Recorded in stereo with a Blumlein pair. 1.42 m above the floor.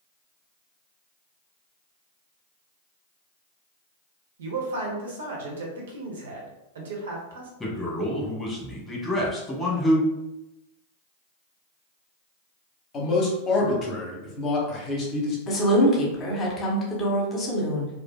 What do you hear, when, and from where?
4.4 s a man speaking: 60° right, 0.8 m
7.6 s a man speaking: 10° left, 1.2 m
12.9 s a man speaking: 25° left, 0.9 m
15.5 s a woman speaking: 25° left, 1.0 m